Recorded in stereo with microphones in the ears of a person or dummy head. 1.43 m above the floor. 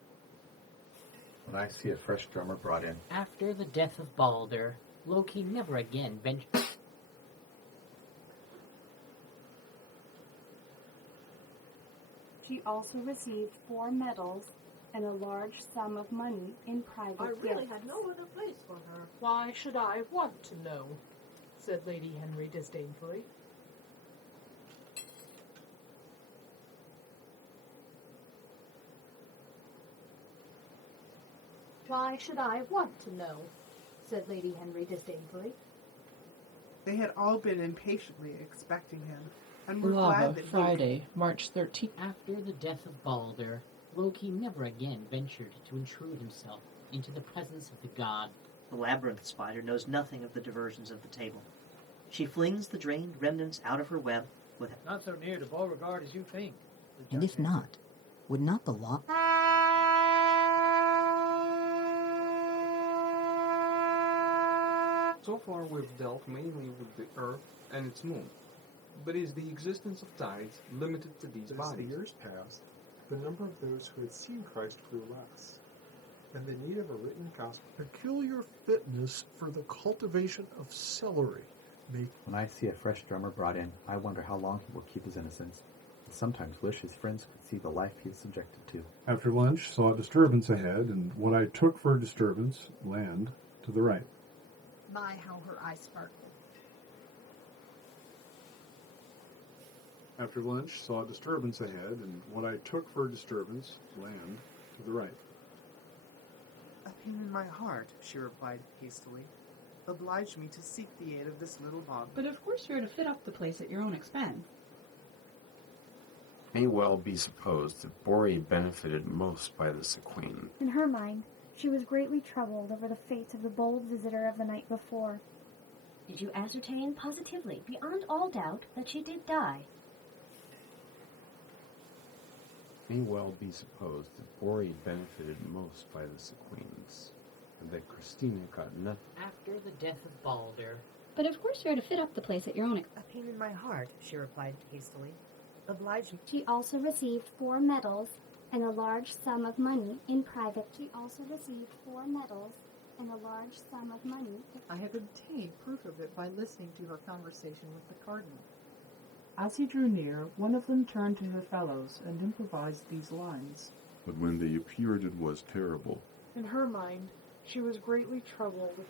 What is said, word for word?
When I see a fresh drummer brought in. After the death of Balder, Loki never again ventured... She also received four medals and a large sum of money in private gifts. I really had no other place for her. Why should I want to know? Said Lady Henry disdainfully. Why should I want to know? Said Lady Henry disdainfully. They had all been impatiently expecting him, and were Lava, glad that Friday, he... March thirteenth. After the death of Balder, Loki never again ventured to intrude himself into the presence of the god. The labyrinth spider knows nothing of the diversions of the table. She flings the drained remnants out of her web with... Not so near to Beauregard as you think. And if not, would not the law... So far we've dealt mainly with the Earth and its moon. But is the existence of tides limited to these bodies? As the years passed, the number of those who had seen Christ grew less, and the need of a written gospel. Peculiar fitness for the cultivation of celery. Make when I see a fresh drummer brought in, I wonder how long he will keep his innocence, and sometimes wish his friends could see the life he is subjected to. After lunch, saw a disturbance ahead, and what I took for a disturbance, land to the right. My, how her eyes sparkled. After lunch, saw a disturbance ahead, and what I took for a disturbance, land to the right. A pain in my heart, she replied hastily, obliged me to seek the aid of this little bog. But of course you're to fit up the place at your own expense. It may well be supposed that Bori benefited most by this acquaintance. In her mind, she was greatly troubled over the fate of the bold visitor of the night before. Did you ascertain positively, beyond all doubt, that she did die? It may well be supposed that Bori benefited most by this acquaintance, and that Christina got nothing. After the death of Balder. But of course you're to fit up the place at your own expense. A pain in my heart, she replied hastily, obliged me. She also received four medals and a large sum of money in private. She also received four medals and a large sum of money. I have obtained proof of it by listening to her conversation with the cardinal. As he drew near, one of them turned to her fellows and improvised these lines. But when they appeared it was terrible. In her mind, she was greatly troubled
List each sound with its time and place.
1.5 s a man speaking: 20° left (ahead or behind), 2 m; by 3.0 s 45° left (ahead or behind), 2.5 m
3.1 s a man speaking: 60° left (ahead or behind), 1.3 m
6.5 s a snare drum: 50° left (ahead or behind), 1.8 m
12.4 s a woman speaking: 15° left (ahead or behind), 2.5 m
17.2 s a woman speaking: 15° right (ahead or behind), 1.3 m
19.2 s a woman speaking: 25° left (ahead or behind), 0.9 m
25.0 s cutlery clinking: 50° left (ahead or behind), 2.5 m
31.9 s a woman speaking: 5° left (ahead or behind), 1.6 m
36.9 s a woman speaking: 65° left (ahead or behind), 0.8 m
39.8 s a woman speaking: 30° right (ahead or behind), 0.9 m
42.0 s a man speaking: 25° left (ahead or behind), 1.5 m
48.7 s a man speaking: 5° left (ahead or behind), 2 m
54.8 s a man speaking: 5° left (ahead or behind), 1.2 m
57.1 s a man speaking: 20° left (ahead or behind), 0.5 m
59.1 s a trumpet: 70° right (ahead or behind), 1.0 m
65.2 s a man speaking: centre (ahead or behind), 1.5 m
71.5 s a man speaking: 15° right (ahead or behind), 1.2 m
77.8 s a man speaking: 75° right (ahead or behind), 0.8 m
82.3 s a man speaking: 25° left (ahead or behind), 0.6 m
89.1 s a man speaking: 50° right (ahead or behind), 0.7 m
94.9 s a woman speaking: 70° left (ahead or behind), 1.1 m
100.2 s a man speaking: 20° left (ahead or behind), 1.1 m
106.8 s a man speaking: 60° left (ahead or behind), 0.8 m
112.2 s a woman speaking: 25° right (ahead or behind), 1.4 m
116.5 s a man speaking: 75° left (ahead or behind), 1.1 m
120.6 s a woman speaking: 30° left (ahead or behind), 0.6 m
126.1 s a woman speaking: 10° left (ahead or behind), 2.5 m
132.9 s a man speaking: 70° left (ahead or behind), 0.5 m
139.2 s a man speaking: 50° left (ahead or behind), 2 m
141.2 s a woman speaking: 30° left (ahead or behind), 1.4 m
143.0 s a man speaking: 45° right (ahead or behind), 0.6 m
146.3 s a woman speaking: 70° left (ahead or behind), 1.6 m
150.7 s a woman speaking: 25° left (ahead or behind), 1.7 m
154.7 s a woman speaking: 15° right (ahead or behind), 1.5 m
159.4 s a woman speaking: centre (ahead or behind), 1.9 m
164.1 s a man speaking: 55° left (ahead or behind), 0.6 m
166.3 s a woman speaking: 25° left (ahead or behind), 2 m